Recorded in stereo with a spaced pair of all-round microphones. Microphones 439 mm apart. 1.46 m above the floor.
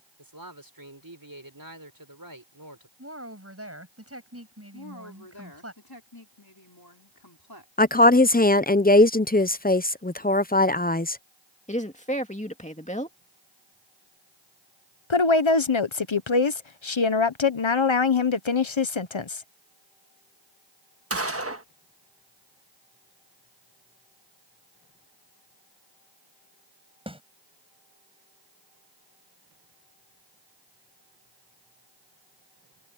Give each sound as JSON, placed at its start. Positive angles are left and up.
{"t": 0.2, "sound": "a man speaking", "side_deg": -45}
{"t": 3.0, "sound": "a woman speaking", "side_deg": -30}
{"t": 4.7, "sound": "a woman speaking", "side_deg": 50}
{"t": 7.8, "sound": "a woman speaking", "side_deg": 20}
{"t": 11.7, "sound": "a woman speaking", "side_deg": 15}
{"t": 15.1, "sound": "a woman speaking", "side_deg": 80}
{"t": 21.1, "sound": "a gunshot", "side_deg": -30}
{"t": 27.1, "sound": "a snare drum", "side_deg": -10}